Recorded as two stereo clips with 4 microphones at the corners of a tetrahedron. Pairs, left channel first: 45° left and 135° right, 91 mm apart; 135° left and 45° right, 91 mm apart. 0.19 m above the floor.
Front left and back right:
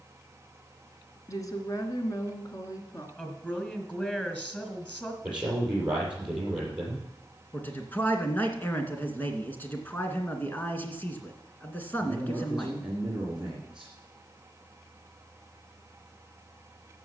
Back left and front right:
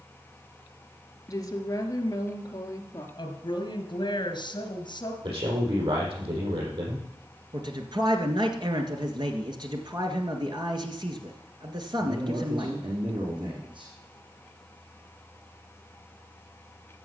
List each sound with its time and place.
1.3 s a woman speaking: 90° left, 2 m
3.2 s a woman speaking: 120° left, 2.5 m
5.2 s a man speaking: 55° right, 7 m
7.5 s a man speaking: 20° right, 2.5 m
12.0 s a man speaking: 55° right, 3 m